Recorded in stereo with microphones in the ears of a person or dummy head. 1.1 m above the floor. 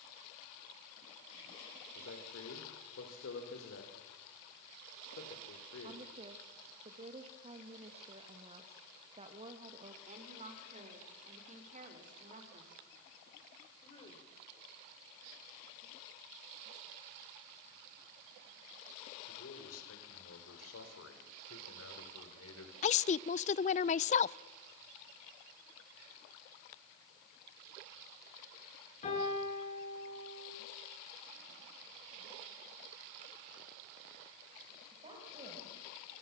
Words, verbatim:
Was I free or still a prisoner? Perfectly free. On the fifth, the British Prime Minister announced that war had opened. And he lost courage and became careless and reckless. Rude. The girl was thinking of her suffering, taken out of her native... I sleep most of the winter myself.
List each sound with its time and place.
1.9 s a man speaking: 85° left, 2.5 m
5.8 s a woman speaking: 30° right (ahead or behind), 1.5 m
10.1 s a woman speaking: 35° right (ahead or behind), 4 m
13.8 s a woman speaking: 30° left (ahead or behind), 4 m
19.3 s a man speaking: 80° left, 4.5 m
22.8 s a woman speaking: 30° left (ahead or behind), 0.5 m
29.0 s a piano: 45° left (ahead or behind), 9.5 m
34.9 s a woman speaking: 30° right (ahead or behind), 6 m